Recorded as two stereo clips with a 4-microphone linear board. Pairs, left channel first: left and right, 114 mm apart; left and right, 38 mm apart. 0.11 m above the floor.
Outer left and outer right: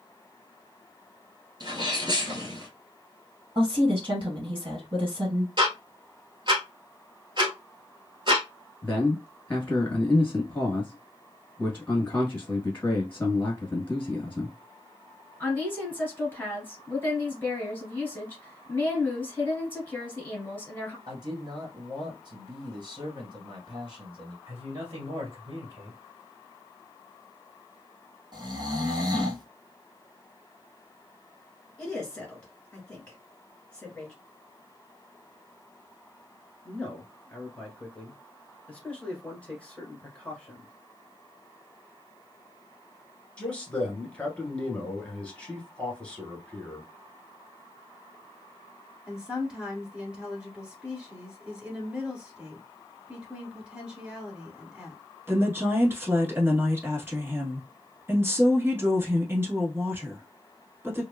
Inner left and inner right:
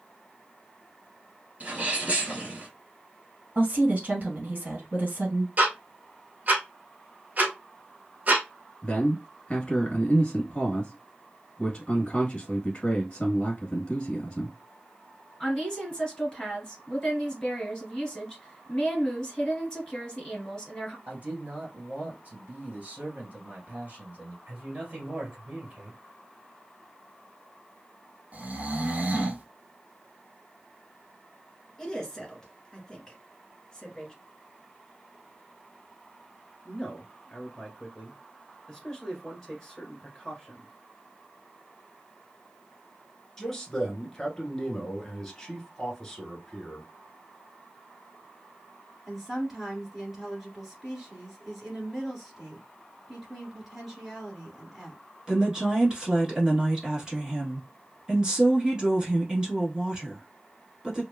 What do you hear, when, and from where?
1.6 s a sneeze: 40° right (ahead or behind), 1.8 m
3.5 s a woman speaking: 40° right (ahead or behind), 1.7 m
5.6 s ticking: 45° right (ahead or behind), 1.0 m
8.8 s a man speaking: 15° left (ahead or behind), 1.2 m
15.4 s a woman speaking: 15° left (ahead or behind), 1.7 m
21.1 s a man speaking: 40° right (ahead or behind), 1.6 m
24.5 s a man speaking: 35° right (ahead or behind), 1.7 m
28.3 s snoring: 40° right (ahead or behind), 0.6 m
31.8 s a woman speaking: 10° left (ahead or behind), 1.7 m
36.6 s a man speaking: 15° left (ahead or behind), 1.5 m
43.4 s a man speaking: 10° left (ahead or behind), 1.2 m
49.1 s a woman speaking: 10° right (ahead or behind), 1.4 m
55.3 s a woman speaking: 20° right (ahead or behind), 1.1 m